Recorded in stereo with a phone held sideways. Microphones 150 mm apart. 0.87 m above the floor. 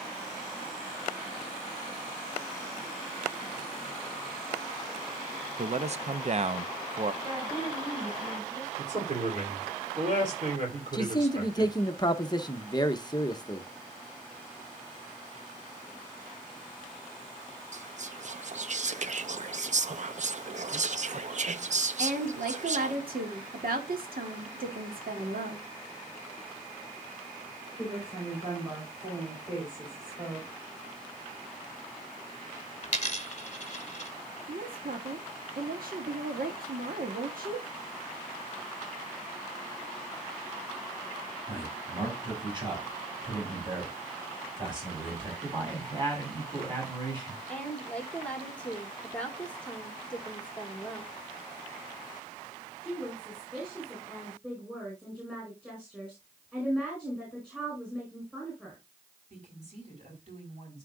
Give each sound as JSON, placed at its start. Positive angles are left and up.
{"t": 5.6, "sound": "a man speaking", "side_deg": -50, "distance_m": 0.5}
{"t": 7.2, "sound": "a woman speaking", "side_deg": -25, "distance_m": 5.5}
{"t": 8.8, "sound": "a man speaking", "side_deg": -55, "distance_m": 3.0}
{"t": 10.9, "sound": "a man speaking", "side_deg": 25, "distance_m": 0.8}
{"t": 17.7, "sound": "whispering", "side_deg": -55, "distance_m": 0.6}
{"t": 22.0, "sound": "a woman speaking", "side_deg": -75, "distance_m": 2.0}
{"t": 27.8, "sound": "a woman speaking", "side_deg": -30, "distance_m": 4.5}
{"t": 32.8, "sound": "a dropped coin", "side_deg": 45, "distance_m": 1.1}
{"t": 34.5, "sound": "a woman speaking", "side_deg": -70, "distance_m": 1.1}
{"t": 41.5, "sound": "a man speaking", "side_deg": -30, "distance_m": 7.0}
{"t": 45.4, "sound": "a man speaking", "side_deg": -30, "distance_m": 7.5}
{"t": 47.5, "sound": "a woman speaking", "side_deg": 10, "distance_m": 2.5}
{"t": 52.8, "sound": "a woman speaking", "side_deg": -10, "distance_m": 4.5}
{"t": 59.3, "sound": "a woman speaking", "side_deg": -50, "distance_m": 5.0}